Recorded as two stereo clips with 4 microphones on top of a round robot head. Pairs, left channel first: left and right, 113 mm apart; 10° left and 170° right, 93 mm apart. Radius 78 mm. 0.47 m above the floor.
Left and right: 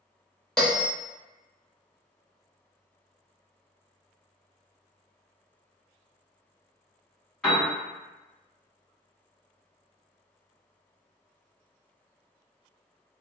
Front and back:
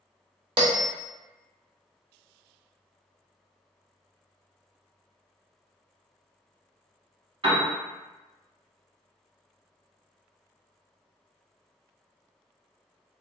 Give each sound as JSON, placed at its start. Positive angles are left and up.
{"t": 0.6, "sound": "a bell", "azimuth_deg": 175, "distance_m": 1.0}
{"t": 7.4, "sound": "a piano", "azimuth_deg": 175, "distance_m": 1.5}